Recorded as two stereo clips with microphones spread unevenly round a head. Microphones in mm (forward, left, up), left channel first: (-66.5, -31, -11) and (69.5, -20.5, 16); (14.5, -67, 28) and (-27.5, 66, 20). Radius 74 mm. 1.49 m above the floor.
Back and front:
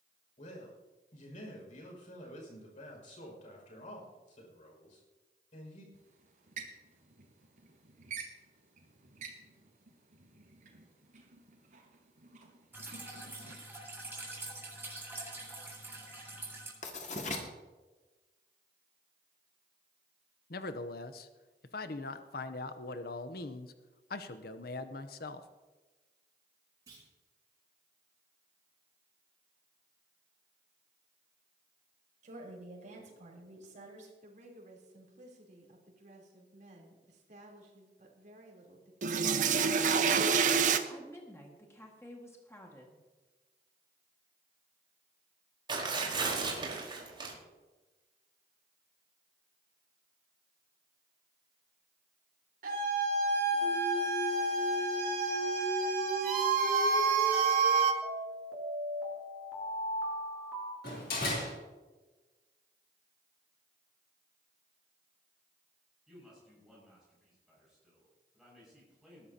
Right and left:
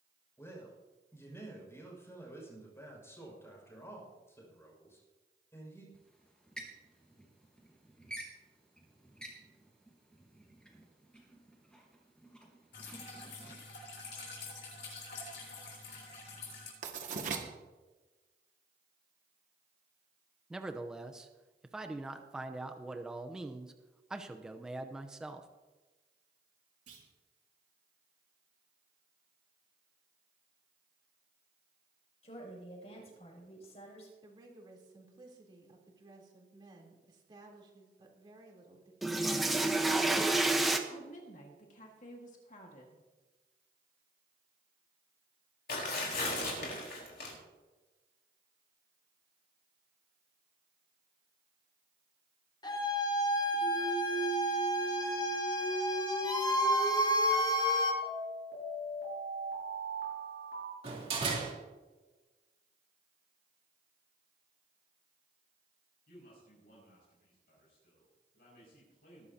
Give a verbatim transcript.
Well, you know, the old fellow isn't a bad sort after all, said Ruggles. And he... Nevertheless, if I do not find out what it all means, I shall go mad myself. Shortly, the advance party reached Sutter's. The rigorous simplicity of the dress of men establishes but very little difference. At midnight, the cafe was crowded. You must do one masterpiece better still, that I may see plainly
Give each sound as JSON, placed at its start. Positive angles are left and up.
{"t": 0.4, "sound": "a man speaking", "azimuth_deg": -145, "distance_m": 6.0}
{"t": 5.9, "sound": "a squeak", "azimuth_deg": 10, "distance_m": 3.5}
{"t": 12.7, "sound": "dripping", "azimuth_deg": -70, "distance_m": 8.0}
{"t": 16.8, "sound": "writing", "azimuth_deg": 140, "distance_m": 1.8}
{"t": 20.5, "sound": "a man speaking", "azimuth_deg": -165, "distance_m": 0.8}
{"t": 26.9, "sound": "a clunk", "azimuth_deg": 70, "distance_m": 5.0}
{"t": 32.2, "sound": "a woman speaking", "azimuth_deg": -25, "distance_m": 7.0}
{"t": 34.2, "sound": "a woman speaking", "azimuth_deg": 50, "distance_m": 3.5}
{"t": 39.0, "sound": "a toilet flushing", "azimuth_deg": 15, "distance_m": 1.0}
{"t": 40.9, "sound": "a woman speaking", "azimuth_deg": -105, "distance_m": 1.9}
{"t": 45.7, "sound": "tearing paper", "azimuth_deg": -50, "distance_m": 4.0}
{"t": 52.6, "sound": "a scream", "azimuth_deg": -10, "distance_m": 3.5}
{"t": 58.0, "sound": "an alarm", "azimuth_deg": -75, "distance_m": 6.5}
{"t": 60.8, "sound": "a door slam", "azimuth_deg": 155, "distance_m": 3.5}
{"t": 66.1, "sound": "a man speaking", "azimuth_deg": -85, "distance_m": 6.0}